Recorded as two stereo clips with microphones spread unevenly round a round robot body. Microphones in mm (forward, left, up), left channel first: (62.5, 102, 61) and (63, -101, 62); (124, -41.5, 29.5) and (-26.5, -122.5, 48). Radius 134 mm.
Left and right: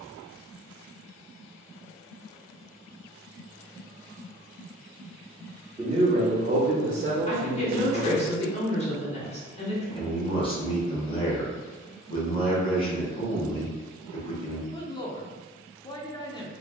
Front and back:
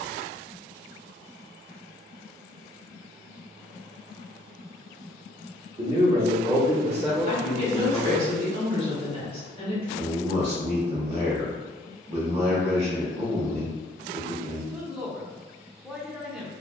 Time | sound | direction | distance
5.8 | a man speaking | 140° right | 0.8 m
7.3 | a woman speaking | 55° left | 1.6 m
9.9 | a man speaking | 150° left | 1.4 m
14.7 | a man speaking | 110° left | 0.8 m